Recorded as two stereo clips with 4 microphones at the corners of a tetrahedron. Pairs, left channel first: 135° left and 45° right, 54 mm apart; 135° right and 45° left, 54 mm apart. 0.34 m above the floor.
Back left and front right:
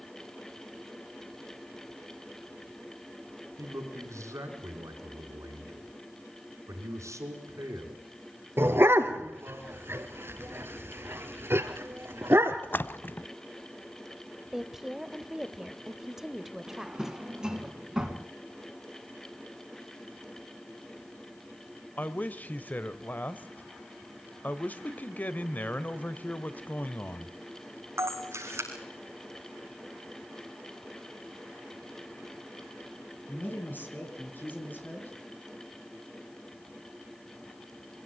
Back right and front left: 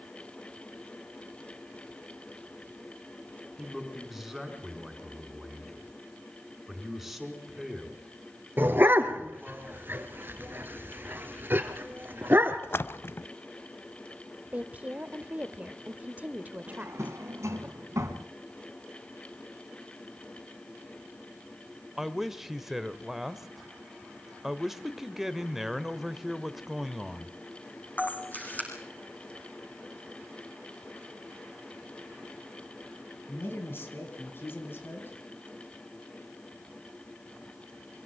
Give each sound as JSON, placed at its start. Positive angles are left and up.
{"t": 3.6, "sound": "a man speaking", "azimuth_deg": -40, "distance_m": 4.5}
{"t": 8.6, "sound": "a dog barking", "azimuth_deg": -5, "distance_m": 1.5}
{"t": 12.6, "sound": "a splash", "azimuth_deg": -175, "distance_m": 0.5}
{"t": 14.5, "sound": "a woman speaking", "azimuth_deg": 30, "distance_m": 0.9}
{"t": 16.7, "sound": "a drawer", "azimuth_deg": 30, "distance_m": 1.9}
{"t": 22.0, "sound": "a man speaking", "azimuth_deg": 125, "distance_m": 1.1}
{"t": 28.0, "sound": "a camera shutter", "azimuth_deg": -80, "distance_m": 4.5}
{"t": 33.3, "sound": "a man speaking", "azimuth_deg": -175, "distance_m": 4.0}